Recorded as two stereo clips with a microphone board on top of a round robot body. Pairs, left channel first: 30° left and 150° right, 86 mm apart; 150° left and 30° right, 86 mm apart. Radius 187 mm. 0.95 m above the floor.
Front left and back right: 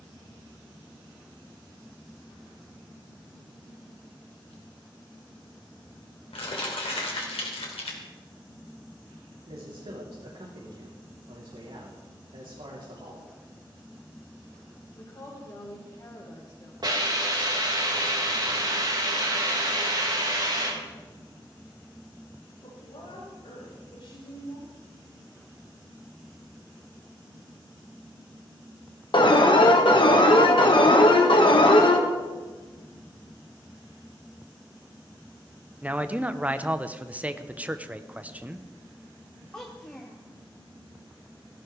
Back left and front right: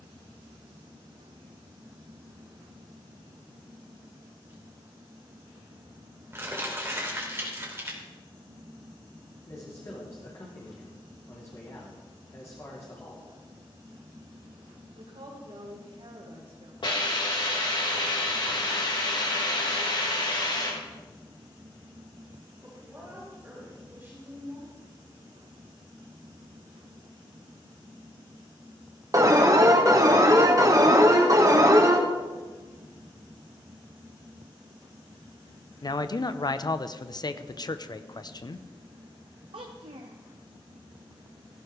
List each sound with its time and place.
4.5 s crumpling: 30° left, 2.5 m
9.5 s a man speaking: 155° right, 3 m
14.9 s a woman speaking: 20° right, 3.5 m
16.8 s a hiss: 175° left, 4 m
22.6 s a woman speaking: 40° left, 6.5 m
29.1 s an alarm: 15° left, 1.8 m
35.8 s a man speaking: 140° left, 1.0 m
39.5 s a child speaking: 50° right, 0.8 m